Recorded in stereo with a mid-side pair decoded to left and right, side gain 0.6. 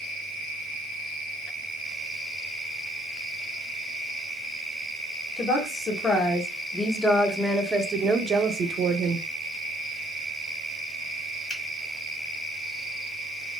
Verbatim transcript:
To Buck's surprise, these dogs manifested no jealousy toward him.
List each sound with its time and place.
5.4 s a woman speaking: 40° left, 1.7 m; by 9.2 s 65° right, 1.0 m
11.5 s a finger snap: 20° left, 1.6 m